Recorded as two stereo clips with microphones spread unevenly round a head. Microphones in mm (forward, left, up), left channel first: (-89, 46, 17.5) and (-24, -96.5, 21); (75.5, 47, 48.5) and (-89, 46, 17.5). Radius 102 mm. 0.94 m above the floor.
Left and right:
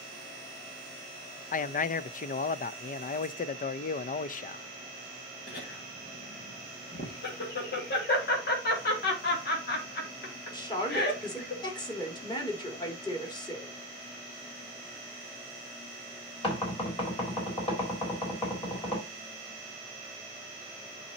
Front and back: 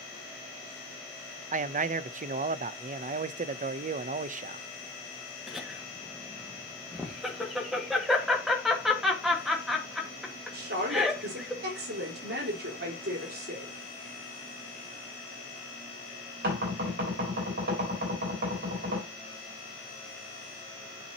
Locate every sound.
1.5 s a man speaking: 150° left, 0.5 m
5.5 s laughter: 95° left, 1.6 m
10.5 s a woman speaking: 175° left, 3 m
16.4 s knocking: 170° left, 3.5 m